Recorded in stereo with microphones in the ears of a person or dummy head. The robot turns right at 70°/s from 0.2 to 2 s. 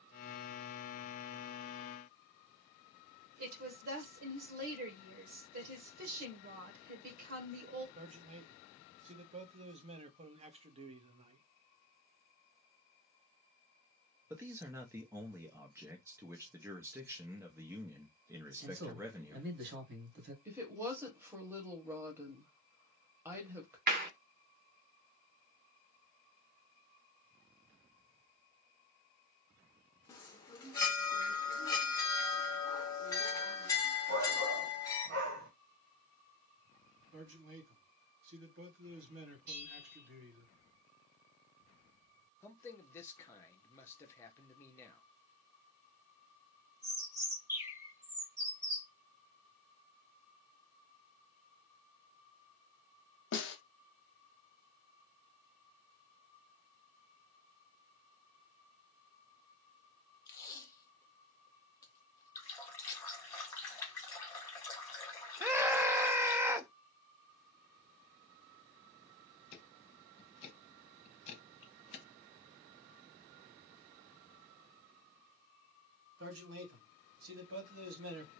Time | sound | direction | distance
3.4 | a woman speaking | 60° right (ahead or behind) | 1.3 m
8.0 | a man speaking | 35° right (ahead or behind) | 0.7 m
14.3 | a man speaking | 15° right (ahead or behind) | 0.7 m
18.6 | a man speaking | 65° right (ahead or behind) | 1.6 m
20.4 | a woman speaking | 15° right (ahead or behind) | 1.3 m
23.9 | a clap | 50° right (ahead or behind) | 0.6 m
30.1 | a chime | 25° left (ahead or behind) | 0.7 m
34.1 | a shout | 65° right (ahead or behind) | 1.5 m
37.1 | a man speaking | 75° right (ahead or behind) | 1.6 m
39.5 | a bell | 55° right (ahead or behind) | 1.5 m
42.4 | a man speaking | 15° left (ahead or behind) | 0.9 m
46.8 | a bird | 15° right (ahead or behind) | 1.3 m
53.3 | a snare drum | 75° left (ahead or behind) | 0.8 m
60.3 | tape being pulled | 15° left (ahead or behind) | 0.8 m
62.4 | a running tap | 15° left (ahead or behind) | 1.5 m
65.4 | a scream | 5° right (ahead or behind) | 0.6 m
69.5 | ticking | 35° left (ahead or behind) | 1.1 m
76.2 | a man speaking | 75° right (ahead or behind) | 1.4 m